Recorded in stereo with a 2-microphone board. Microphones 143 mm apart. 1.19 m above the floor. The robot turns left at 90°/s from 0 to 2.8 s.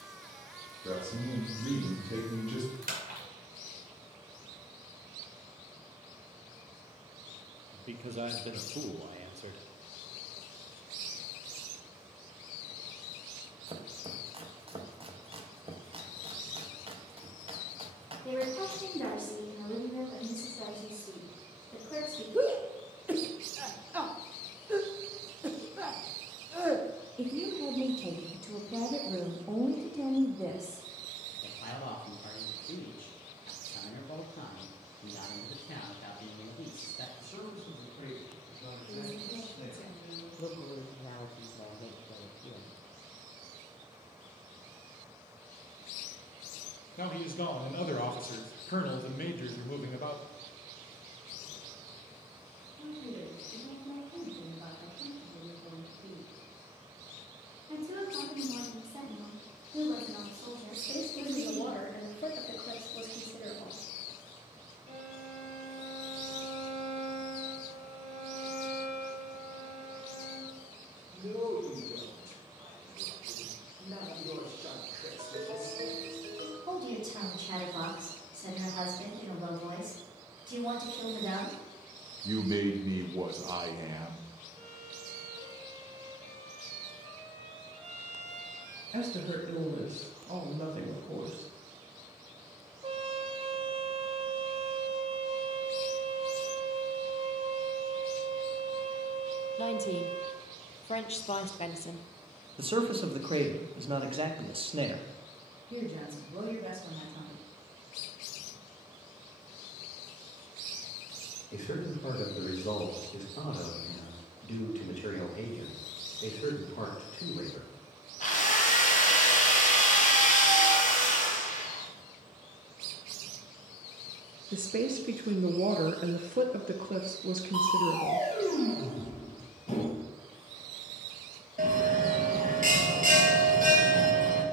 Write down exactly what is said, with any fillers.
that someone's reading, taking just because I've been a fool, I answered. They were questioning Darcy in the living room of Missus Darcy's suite. The clerks would If you had me taken to a private room only to tell me this. They pile off and party with each. Sign her both time and got into the town without being released. That service was a pretty look at the analogies that I make here. Now he is gone, and other officers, colonels, and majors are moving about. At two o'clock in the morning, the sentinel, who was an old soldier, faced into the water, and the foot of the cliffs was considerable. No, you don't. Not your sharp tricks with this. Hold your tongue, chatterbox, said her husband in a low voice. Do you want to kill Madame? You made me what I am. As to her illness, oh, nothing, of course. nineteen. French spiced venison. The surface of the crater is not exactly a snare. Here, Johnson, blow your best on that tongue. A certain part of the result is thought of as due to material agents. A certain part to labor. The space between the water and the foot of the cliffs was considerable.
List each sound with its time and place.
0.8 s a man speaking: 5° left, 1.8 m; by 2.7 s 165° right, 1.8 m
2.8 s a splash: 75° right (ahead or behind), 2 m
7.7 s a man speaking: 50° right (ahead or behind), 0.6 m
13.7 s chopping: 40° right (ahead or behind), 0.7 m
18.2 s a woman speaking: 10° left (ahead or behind), 2.5 m
22.3 s a shout: 10° right (ahead or behind), 0.6 m
27.2 s a woman speaking: 5° right (ahead or behind), 0.8 m
31.4 s a man speaking: 80° left, 0.8 m
37.2 s a man speaking: 50° left (ahead or behind), 2 m
38.9 s a woman speaking: 85° left, 1.7 m
40.4 s a woman speaking: 40° left (ahead or behind), 0.6 m
47.0 s a man speaking: 85° left, 0.9 m
52.8 s a woman speaking: 35° right (ahead or behind), 3 m
57.7 s a woman speaking: 25° right (ahead or behind), 2.5 m
60.7 s a woman speaking: 80° left, 1.3 m
64.9 s a violin: 50° right (ahead or behind), 3 m
71.1 s a man speaking: 20° right (ahead or behind), 3.5 m
75.2 s a ringtone: 25° right (ahead or behind), 1.0 m
76.7 s a woman speaking: 30° right (ahead or behind), 3 m
82.2 s a man speaking: 25° right (ahead or behind), 0.7 m
84.5 s a violin: 35° right (ahead or behind), 2 m
88.9 s a woman speaking: 55° right (ahead or behind), 1.3 m
92.8 s a trumpet: 40° right (ahead or behind), 0.7 m
99.6 s a woman speaking: 45° left (ahead or behind), 0.5 m
102.6 s a man speaking: 40° right (ahead or behind), 0.8 m
105.7 s a woman speaking: 40° right (ahead or behind), 1.6 m
111.5 s a man speaking: 60° left (ahead or behind), 1.5 m
118.2 s a drill: 60° left (ahead or behind), 1.2 m
124.5 s a woman speaking: 70° right (ahead or behind), 0.5 m
127.5 s crushing: 55° left (ahead or behind), 1.1 m
131.6 s a bell: 65° right (ahead or behind), 1.2 m